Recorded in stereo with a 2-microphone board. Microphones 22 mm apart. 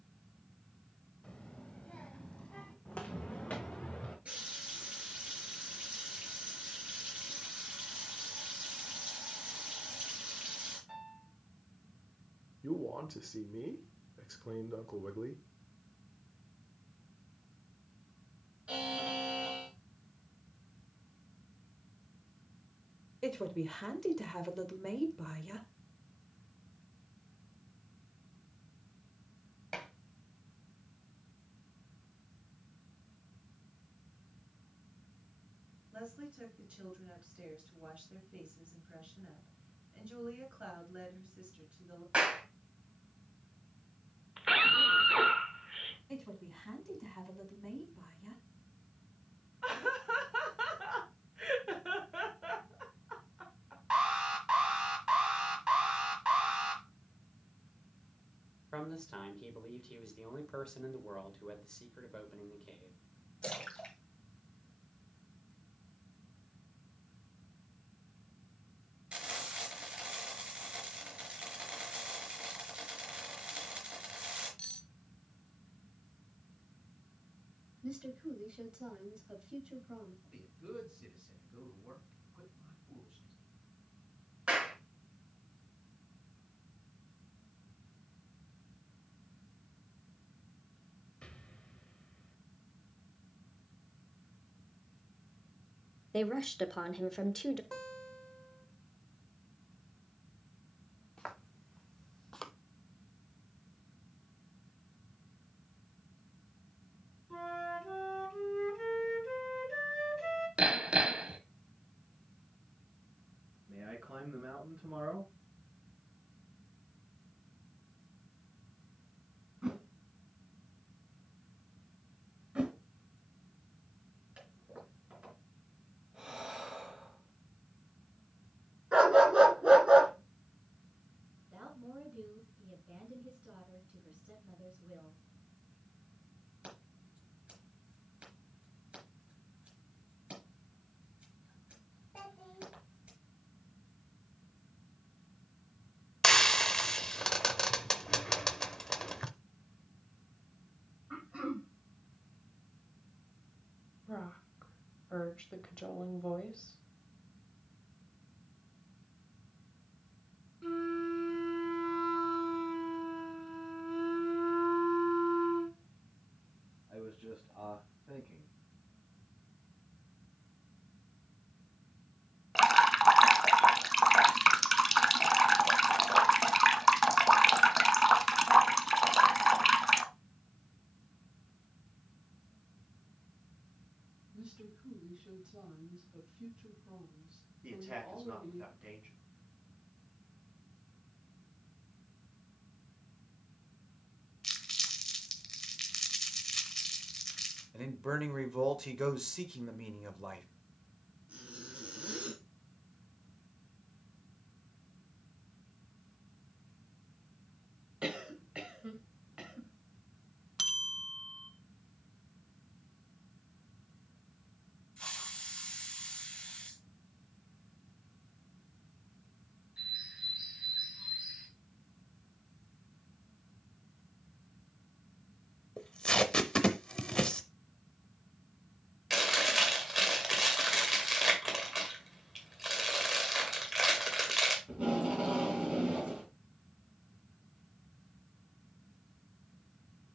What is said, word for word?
You want to see me? Exclaimed Uncle Wiggily. It would be handy to have a little maid by you. Leslie took the children upstairs to wash their faces and freshen up, and Julia Cloud led her sister to the... It would be handy to have a little maid by you. From this time, he believed he was the only person in the world who had the secret of opening the cave. Mister Cooley showed signs of future promise. I'll be a good citizen and go to work and quit my foolishness. They rushed upon him from two... May I climb the mountain tomorrow? He abandoned his daughter to her stepmother's will. Rock, urged the cajoling voice. Just, uh, thinking. Mister Cooley showed signs of future promise. The attack is not without danger. And in burning revolt, he goes seeking the meaning of life.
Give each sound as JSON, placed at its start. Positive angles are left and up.
{"t": 1.2, "sound": "a child speaking", "side_deg": 55, "distance_m": 0.8}
{"t": 2.9, "sound": "footsteps", "side_deg": 80, "distance_m": 1.4}
{"t": 4.2, "sound": "a running tap", "side_deg": -65, "distance_m": 4.0}
{"t": 10.9, "sound": "a piano", "side_deg": -40, "distance_m": 2.0}
{"t": 12.6, "sound": "a man speaking", "side_deg": -5, "distance_m": 0.8}
{"t": 18.7, "sound": "a buzzer", "side_deg": -70, "distance_m": 4.5}
{"t": 23.2, "sound": "a woman speaking", "side_deg": 10, "distance_m": 1.3}
{"t": 29.7, "sound": "dishes clattering", "side_deg": 20, "distance_m": 1.6}
{"t": 35.9, "sound": "a woman speaking", "side_deg": -65, "distance_m": 5.0}
{"t": 42.1, "sound": "a clap", "side_deg": -60, "distance_m": 2.5}
{"t": 44.4, "sound": "a scream", "side_deg": -15, "distance_m": 1.1}
{"t": 46.1, "sound": "a woman speaking", "side_deg": 10, "distance_m": 3.5}
{"t": 49.6, "sound": "laughter", "side_deg": -25, "distance_m": 1.3}
{"t": 53.9, "sound": "an alarm", "side_deg": -50, "distance_m": 1.5}
{"t": 58.7, "sound": "a man speaking", "side_deg": 35, "distance_m": 1.7}
{"t": 63.4, "sound": "a splash", "side_deg": 50, "distance_m": 2.0}
{"t": 69.1, "sound": "frying", "side_deg": -65, "distance_m": 4.5}
{"t": 74.6, "sound": "cutlery clinking", "side_deg": 55, "distance_m": 0.6}
{"t": 77.8, "sound": "a woman speaking", "side_deg": -45, "distance_m": 1.7}
{"t": 80.2, "sound": "a man speaking", "side_deg": -50, "distance_m": 4.0}
{"t": 84.5, "sound": "a clap", "side_deg": -70, "distance_m": 4.0}
{"t": 91.2, "sound": "an explosion", "side_deg": 60, "distance_m": 1.0}
{"t": 96.1, "sound": "a woman speaking", "side_deg": 20, "distance_m": 0.8}
{"t": 97.7, "sound": "a guitar", "side_deg": 25, "distance_m": 1.5}
{"t": 101.2, "sound": "footsteps", "side_deg": 30, "distance_m": 2.0}
{"t": 107.3, "sound": "a flute", "side_deg": 0, "distance_m": 3.0}
{"t": 110.6, "sound": "hammering", "side_deg": -60, "distance_m": 0.8}
{"t": 113.7, "sound": "a man speaking", "side_deg": -65, "distance_m": 4.0}
{"t": 119.6, "sound": "a whoosh", "side_deg": -40, "distance_m": 1.4}
{"t": 122.5, "sound": "a whoosh", "side_deg": -55, "distance_m": 1.1}
{"t": 124.4, "sound": "a toilet flushing", "side_deg": -70, "distance_m": 4.0}
{"t": 126.1, "sound": "breathing", "side_deg": -30, "distance_m": 3.5}
{"t": 128.9, "sound": "a dog barking", "side_deg": -55, "distance_m": 2.5}
{"t": 131.4, "sound": "a woman speaking", "side_deg": -75, "distance_m": 4.0}
{"t": 136.6, "sound": "scissors", "side_deg": -80, "distance_m": 4.0}
{"t": 142.1, "sound": "a child speaking", "side_deg": 60, "distance_m": 1.7}
{"t": 146.2, "sound": "frying", "side_deg": 25, "distance_m": 0.5}
{"t": 151.1, "sound": "throat clearing", "side_deg": -75, "distance_m": 4.5}
{"t": 154.1, "sound": "a woman speaking", "side_deg": 55, "distance_m": 1.5}
{"t": 160.6, "sound": "a flute", "side_deg": 5, "distance_m": 0.6}
{"t": 166.9, "sound": "a man speaking", "side_deg": -65, "distance_m": 2.0}
{"t": 172.6, "sound": "dripping", "side_deg": 5, "distance_m": 0.6}
{"t": 184.3, "sound": "a woman speaking", "side_deg": -45, "distance_m": 2.5}
{"t": 187.6, "sound": "a man speaking", "side_deg": -60, "distance_m": 4.0}
{"t": 194.4, "sound": "crumpling", "side_deg": 20, "distance_m": 1.4}
{"t": 197.7, "sound": "a man speaking", "side_deg": -25, "distance_m": 1.1}
{"t": 201.3, "sound": "a zipper", "side_deg": -80, "distance_m": 2.0}
{"t": 208.0, "sound": "a cough", "side_deg": -55, "distance_m": 1.6}
{"t": 210.6, "sound": "a bell", "side_deg": -15, "distance_m": 0.7}
{"t": 215.0, "sound": "a hiss", "side_deg": 60, "distance_m": 1.5}
{"t": 219.8, "sound": "a bird", "side_deg": -50, "distance_m": 2.5}
{"t": 225.8, "sound": "tape being pulled", "side_deg": 45, "distance_m": 0.7}
{"t": 229.1, "sound": "chewing", "side_deg": -10, "distance_m": 1.9}
{"t": 234.7, "sound": "tape being pulled", "side_deg": -75, "distance_m": 4.0}